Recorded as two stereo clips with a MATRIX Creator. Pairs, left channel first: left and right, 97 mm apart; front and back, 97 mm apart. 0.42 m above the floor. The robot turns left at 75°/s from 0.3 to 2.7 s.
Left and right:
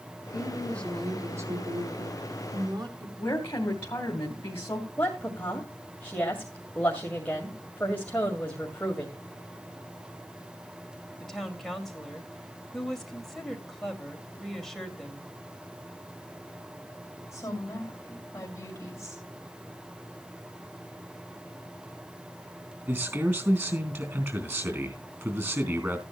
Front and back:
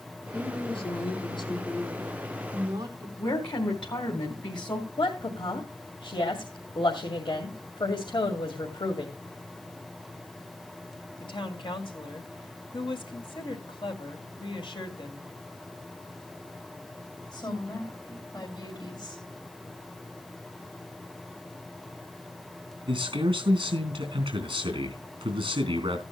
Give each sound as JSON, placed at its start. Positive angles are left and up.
{"t": 0.3, "sound": "a woman speaking", "azimuth_deg": 50, "distance_m": 3.5}
{"t": 3.2, "sound": "a woman speaking", "azimuth_deg": 30, "distance_m": 2.0}
{"t": 5.0, "sound": "a woman speaking", "azimuth_deg": 15, "distance_m": 2.0}
{"t": 11.2, "sound": "a woman speaking", "azimuth_deg": 5, "distance_m": 2.5}
{"t": 17.3, "sound": "a woman speaking", "azimuth_deg": 35, "distance_m": 2.5}
{"t": 22.9, "sound": "a man speaking", "azimuth_deg": -150, "distance_m": 3.5}